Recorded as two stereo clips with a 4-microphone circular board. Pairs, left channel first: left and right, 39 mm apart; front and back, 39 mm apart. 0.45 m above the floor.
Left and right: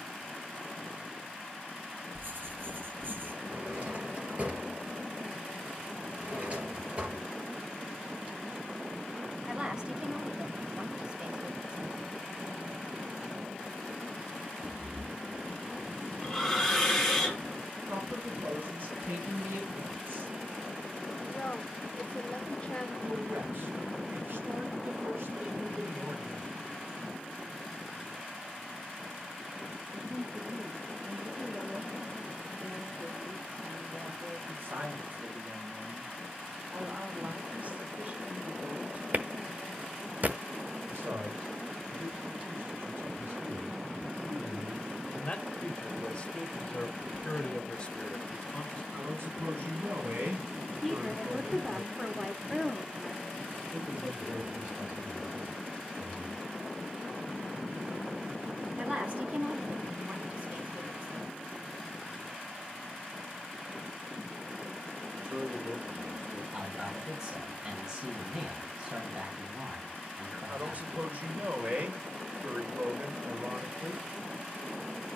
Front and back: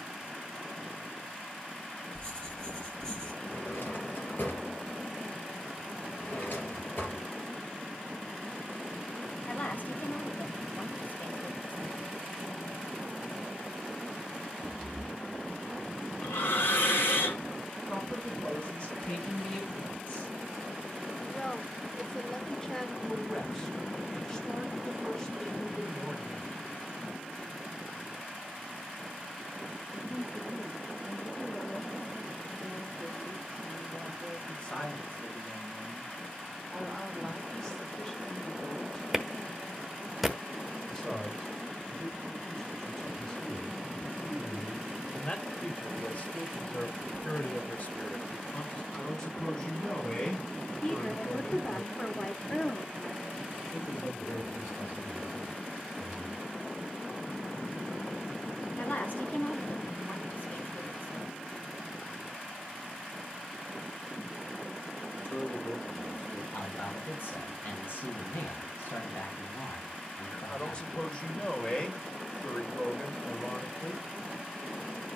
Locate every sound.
2.1 s writing: 70° right, 2.0 m
3.5 s a drawer: 35° right, 2.5 m
9.5 s a woman speaking: 25° right, 1.9 m
14.6 s breathing: 5° left, 2.5 m
17.9 s a woman speaking: 45° right, 5 m
21.3 s a woman speaking: 60° left, 0.9 m
23.0 s a man speaking: 80° right, 3 m
29.9 s a woman speaking: 60° right, 4 m
34.5 s a man speaking: 60° right, 3.5 m
36.7 s a woman speaking: 70° right, 1.6 m
39.1 s a clap: 100° right, 1.0 m
40.9 s a man speaking: 75° right, 4 m
45.1 s a man speaking: 35° left, 1.5 m
48.9 s a man speaking: 70° right, 4.5 m
50.8 s a woman speaking: 10° right, 1.5 m
53.7 s a man speaking: 25° right, 6 m
58.8 s a woman speaking: 40° right, 3.5 m
65.1 s a man speaking: 30° right, 6.5 m
66.5 s a man speaking: 15° right, 2.5 m
70.5 s a man speaking: 60° right, 1.9 m